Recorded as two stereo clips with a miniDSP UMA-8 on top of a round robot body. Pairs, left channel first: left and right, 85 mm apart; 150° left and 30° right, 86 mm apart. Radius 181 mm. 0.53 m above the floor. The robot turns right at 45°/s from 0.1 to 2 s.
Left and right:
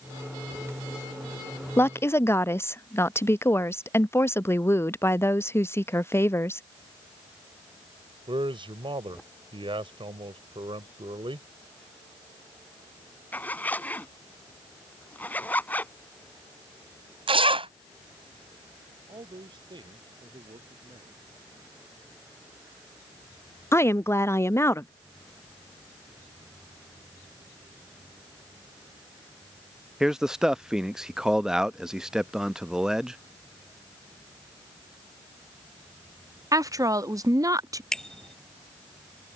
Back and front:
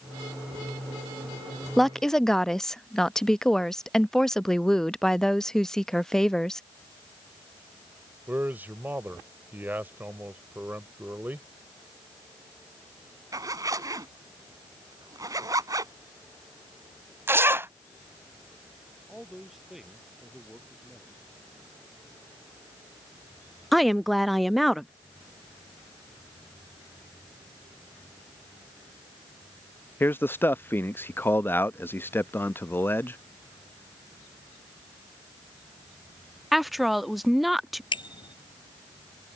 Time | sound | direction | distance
1.8 | a woman speaking | 60° left | ?
8.3 | a man speaking | 100° right | ?
13.3 | a zipper | 20° left | ?
17.3 | a zipper | 95° right | ?
19.1 | a man speaking | 115° right | ?
23.7 | a woman speaking | 60° left | ?
30.0 | a man speaking | 170° right | ?
36.5 | a woman speaking | 120° right | ?
37.9 | a bicycle bell | 170° left | ?